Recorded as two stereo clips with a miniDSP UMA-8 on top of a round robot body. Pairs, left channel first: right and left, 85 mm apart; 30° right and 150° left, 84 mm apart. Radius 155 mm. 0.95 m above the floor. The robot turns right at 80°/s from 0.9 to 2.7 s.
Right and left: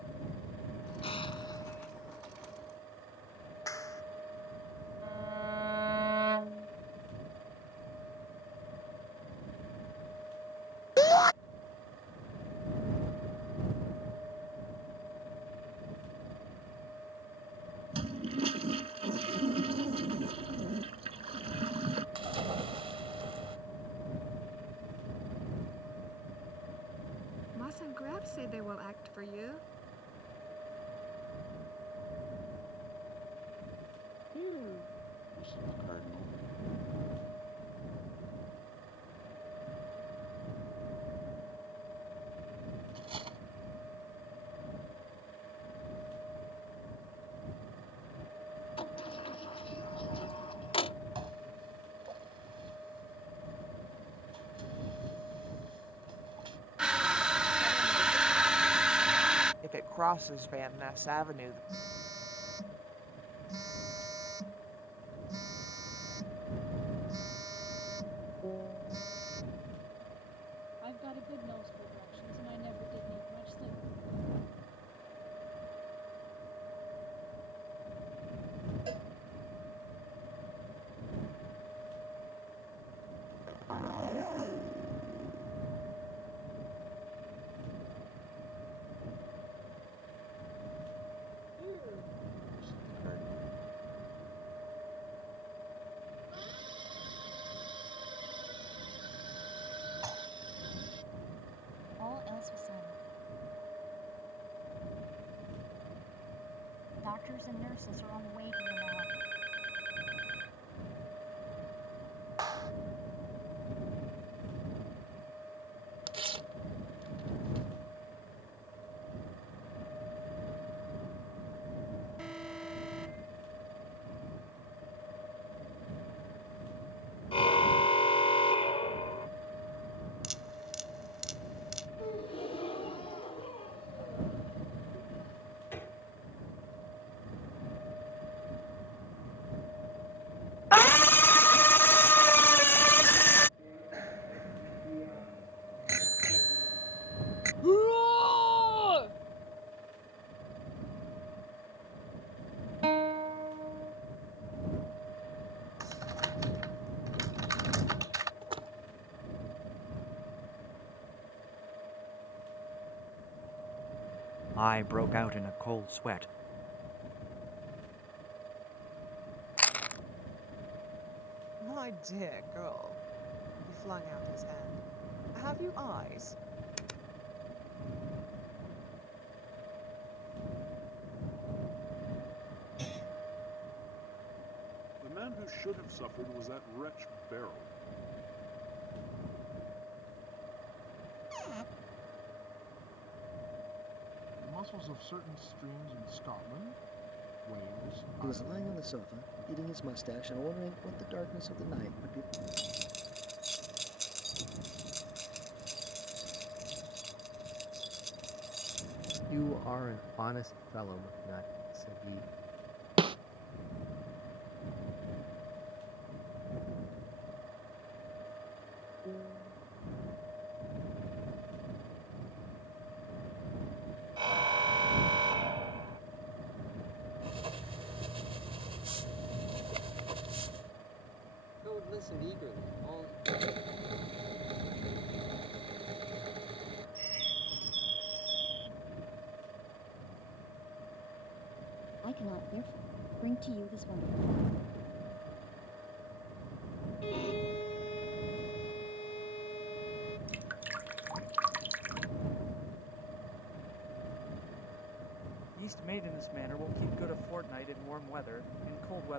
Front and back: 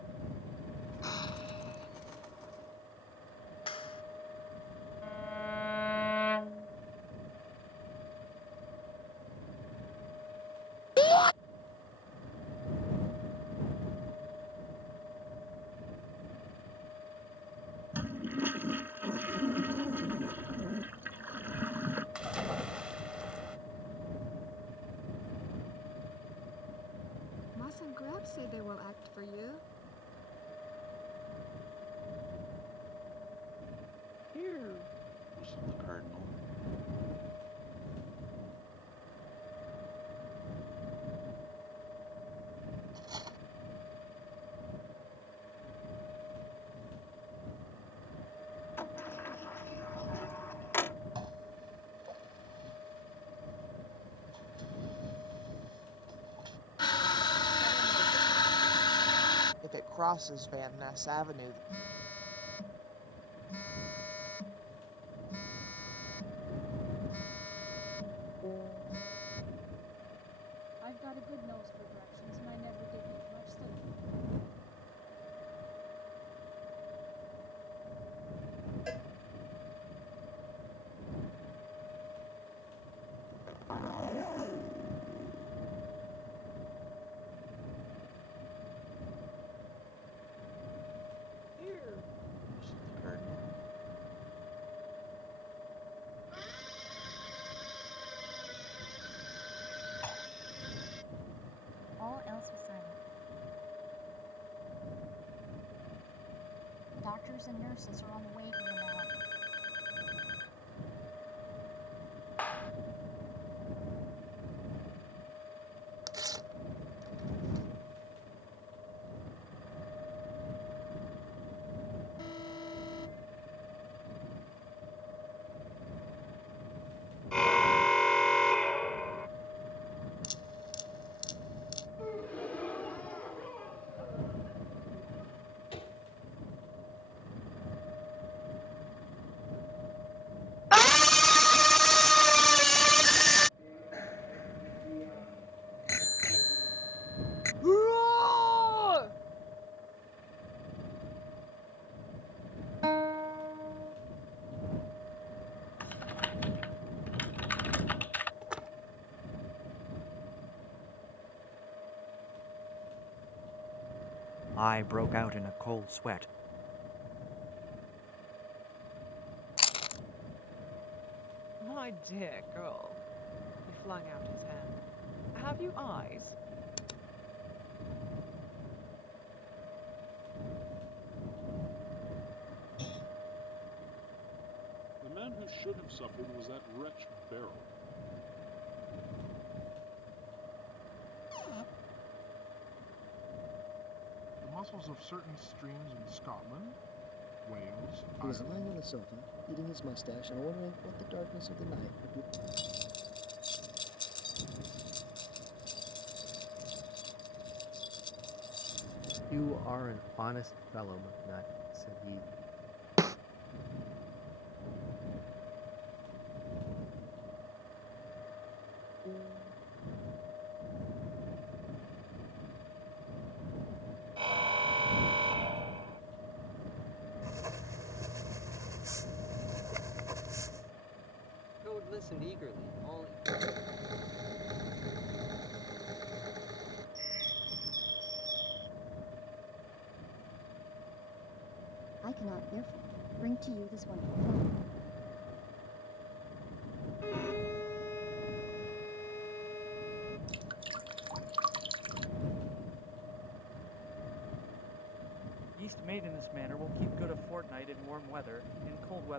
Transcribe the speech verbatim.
Moss and Grab say they will act for you. Ew. What's the cardinal? If it crosses Van Ness Avenue. I've got a good nose for directions, and I never did need much sleep. All else was silent. Doctors and nurses are on the way here now. I broke out in a cold sweat. My dear girl, he flung out his hand. Have you eyes? The man who should have suffered was that wretch Beryl. The muscles of certain streams in Scotland, Wales, He was lying on the sofa, eating his mustache and wondering what the darkness of the night would be. You are an honest fellow, McNutt, said he. Toad listened eagerly. All I cannot, therefore, bring to you this wonderful fact. Yeast made in this manner will keep good a fortnight in warm weather, in cold weather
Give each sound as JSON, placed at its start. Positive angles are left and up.
{"t": 1.0, "sound": "an explosion", "azimuth_deg": -85}
{"t": 3.7, "sound": "a clap", "azimuth_deg": -35}
{"t": 5.0, "sound": "a violin", "azimuth_deg": 45}
{"t": 11.0, "sound": "a shout", "azimuth_deg": -45}
{"t": 17.9, "sound": "a toilet flushing", "azimuth_deg": 85}
{"t": 22.1, "sound": "a splash", "azimuth_deg": 70}
{"t": 27.6, "sound": "a woman speaking", "azimuth_deg": 10}
{"t": 34.3, "sound": "a man speaking", "azimuth_deg": -110}
{"t": 43.0, "sound": "cutlery clinking", "azimuth_deg": 110}
{"t": 48.8, "sound": "a sliding door", "azimuth_deg": -95}
{"t": 51.1, "sound": "dishes clattering", "azimuth_deg": 120}
{"t": 56.8, "sound": "crushing", "azimuth_deg": 10}
{"t": 59.6, "sound": "a woman speaking", "azimuth_deg": 150}
{"t": 61.7, "sound": "a phone buzzing", "azimuth_deg": 40}
{"t": 68.4, "sound": "a piano", "azimuth_deg": -10}
{"t": 70.8, "sound": "a woman speaking", "azimuth_deg": 105}
{"t": 78.9, "sound": "a cowbell", "azimuth_deg": 70}
{"t": 83.3, "sound": "a zipper", "azimuth_deg": 30}
{"t": 91.6, "sound": "a man speaking", "azimuth_deg": 60}
{"t": 96.3, "sound": "a scream", "azimuth_deg": 65}
{"t": 100.0, "sound": "dishes clattering", "azimuth_deg": 40}
{"t": 102.0, "sound": "a woman speaking", "azimuth_deg": 85}
{"t": 107.0, "sound": "a woman speaking", "azimuth_deg": 25}
{"t": 108.5, "sound": "a phone ringing", "azimuth_deg": 15}
{"t": 112.4, "sound": "a clap", "azimuth_deg": 45}
{"t": 116.1, "sound": "tearing paper", "azimuth_deg": 105}
{"t": 122.2, "sound": "an alarm", "azimuth_deg": 10}
{"t": 127.3, "sound": "a car horn", "azimuth_deg": -110}
{"t": 130.2, "sound": "dripping", "azimuth_deg": 5}
{"t": 132.0, "sound": "a gasp", "azimuth_deg": -105}
{"t": 135.7, "sound": "a gunshot", "azimuth_deg": -25}
{"t": 140.7, "sound": "a scream", "azimuth_deg": -110}
{"t": 143.6, "sound": "a bicycle bell", "azimuth_deg": 30}
{"t": 147.6, "sound": "a shout", "azimuth_deg": -80}
{"t": 152.8, "sound": "a guitar", "azimuth_deg": 100}
{"t": 155.8, "sound": "typing on a keyboard", "azimuth_deg": 40}
{"t": 158.4, "sound": "a splash", "azimuth_deg": 75}
{"t": 164.6, "sound": "a man speaking", "azimuth_deg": -55}
{"t": 169.6, "sound": "chewing", "azimuth_deg": -15}
{"t": 171.6, "sound": "a woman speaking", "azimuth_deg": 40}
{"t": 176.8, "sound": "a finger snap", "azimuth_deg": -10}
{"t": 182.8, "sound": "a clunk", "azimuth_deg": 0}
{"t": 185.0, "sound": "a man speaking", "azimuth_deg": 145}
{"t": 191.3, "sound": "a cupboard door", "azimuth_deg": -5}
{"t": 194.4, "sound": "a man speaking", "azimuth_deg": 70}
{"t": 198.2, "sound": "a man speaking", "azimuth_deg": -10}
{"t": 202.3, "sound": "keys jangling", "azimuth_deg": 0}
{"t": 209.3, "sound": "a man speaking", "azimuth_deg": -60}
{"t": 213.0, "sound": "a snare drum", "azimuth_deg": 100}
{"t": 219.0, "sound": "a piano", "azimuth_deg": 15}
{"t": 224.2, "sound": "a car horn", "azimuth_deg": 125}
{"t": 227.2, "sound": "writing", "azimuth_deg": 95}
{"t": 231.6, "sound": "a man speaking", "azimuth_deg": 50}
{"t": 233.2, "sound": "a drill", "azimuth_deg": 105}
{"t": 236.9, "sound": "a bird", "azimuth_deg": 100}
{"t": 242.0, "sound": "a woman speaking", "azimuth_deg": -75}
{"t": 247.0, "sound": "a violin", "azimuth_deg": -90}
{"t": 250.3, "sound": "dripping", "azimuth_deg": 160}
{"t": 255.6, "sound": "a man speaking", "azimuth_deg": -145}